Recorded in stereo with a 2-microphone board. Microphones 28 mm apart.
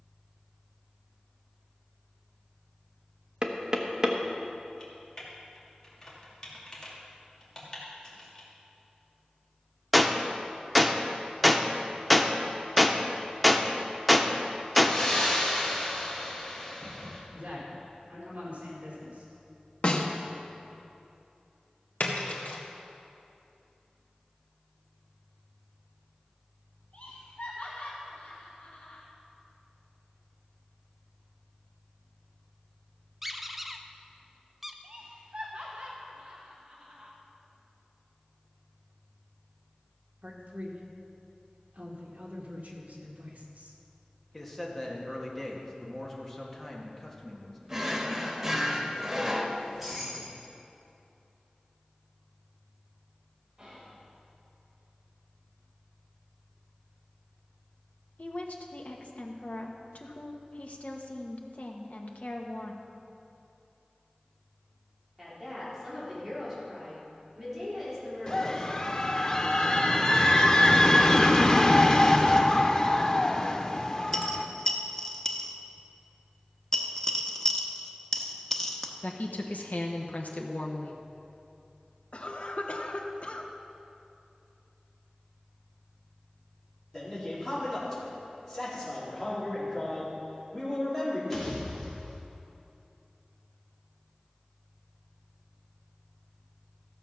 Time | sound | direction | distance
3.4 | knocking | 30° right (ahead or behind) | 1.1 m
4.8 | typing on a keyboard | 25° left (ahead or behind) | 2.5 m
9.9 | a gunshot | centre (ahead or behind) | 0.6 m
14.8 | breathing | 15° left (ahead or behind) | 3 m
17.3 | a woman speaking | 55° right (ahead or behind) | 4.5 m
19.8 | a snare drum | 50° left (ahead or behind) | 1.1 m
22.0 | a splash | 60° left (ahead or behind) | 1.6 m
26.9 | laughter | 75° left (ahead or behind) | 1.9 m
33.2 | a squeak | 10° right (ahead or behind) | 0.6 m
34.8 | laughter | 45° right (ahead or behind) | 1.1 m
40.2 | a man speaking | 65° right (ahead or behind) | 1.9 m
44.3 | a man speaking | 10° left (ahead or behind) | 1.8 m
47.7 | a drawer | 20° right (ahead or behind) | 1.2 m
49.6 | keys jangling | 5° right (ahead or behind) | 3 m
53.6 | whispering | 30° right (ahead or behind) | 1.4 m
58.2 | a woman speaking | 60° left (ahead or behind) | 1.3 m
65.2 | a woman speaking | 5° right (ahead or behind) | 4 m
68.3 | a scream | 30° left (ahead or behind) | 0.9 m
74.1 | a dropped coin | 15° left (ahead or behind) | 0.9 m
79.0 | a woman speaking | 65° left (ahead or behind) | 1.0 m
82.1 | a cough | 50° left (ahead or behind) | 1.1 m
86.9 | a man speaking | 15° left (ahead or behind) | 4 m
91.3 | a pop | 10° left (ahead or behind) | 3.5 m